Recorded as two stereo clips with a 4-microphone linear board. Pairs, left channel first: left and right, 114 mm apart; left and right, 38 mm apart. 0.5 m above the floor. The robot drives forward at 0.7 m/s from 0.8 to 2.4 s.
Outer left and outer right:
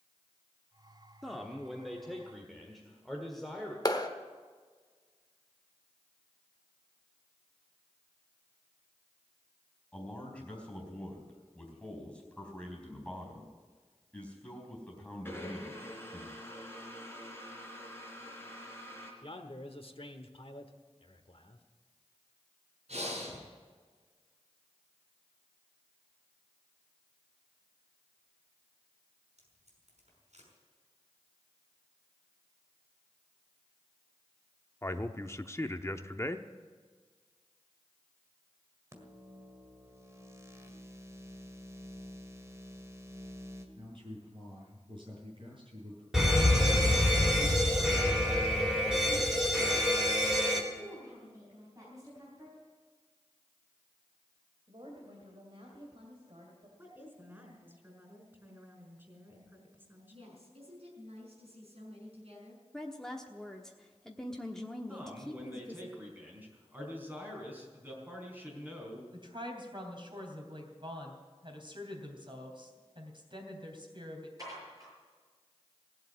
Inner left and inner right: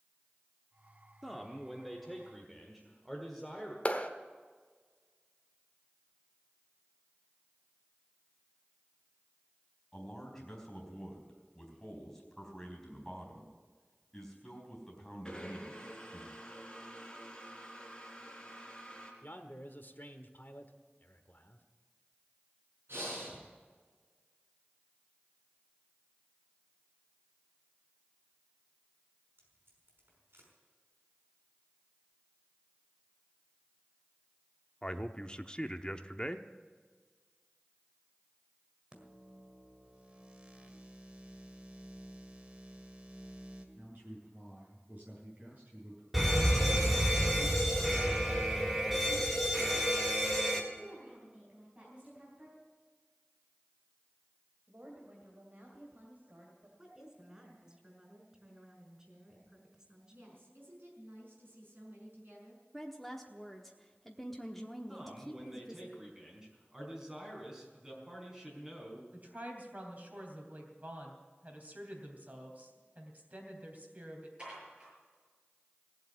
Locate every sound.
1.2 s a man speaking: centre (ahead or behind), 1.1 m
3.9 s a clap: 35° left (ahead or behind), 1.1 m
9.9 s a man speaking: 10° left (ahead or behind), 4.5 m
15.2 s a blender: 20° left (ahead or behind), 3.5 m
19.2 s a man speaking: 55° left (ahead or behind), 1.1 m
22.9 s breathing: 70° right (ahead or behind), 6.5 m
29.4 s tape being pulled: 80° right, 5.5 m
34.8 s a man speaking: 25° left (ahead or behind), 0.7 m
38.9 s a microwave: 25° right (ahead or behind), 1.8 m
43.8 s a man speaking: 45° right (ahead or behind), 7.5 m
46.1 s a fire alarm: 5° right (ahead or behind), 3 m
50.7 s a woman speaking: 30° right (ahead or behind), 4.5 m
54.7 s a woman speaking: 50° right (ahead or behind), 2.5 m
56.8 s a woman speaking: 20° right (ahead or behind), 4.5 m
60.1 s a woman speaking: 60° right (ahead or behind), 5.5 m
62.7 s a woman speaking: 5° left (ahead or behind), 1.0 m
64.9 s a man speaking: 15° right (ahead or behind), 4.5 m
69.1 s a woman speaking: 45° right (ahead or behind), 3 m
74.4 s dishes clattering: 30° right (ahead or behind), 7 m